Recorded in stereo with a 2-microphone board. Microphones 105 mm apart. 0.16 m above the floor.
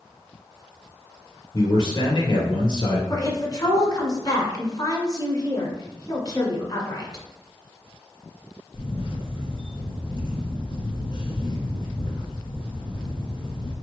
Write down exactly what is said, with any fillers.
We were standing at one side. For if the troll comes back and finds you here, he'll kill you outright.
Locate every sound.
1.5 s a man speaking: 40° left (ahead or behind), 2.0 m
3.1 s a woman speaking: 40° left (ahead or behind), 1.5 m
8.7 s a camera shutter: 55° left (ahead or behind), 1.2 m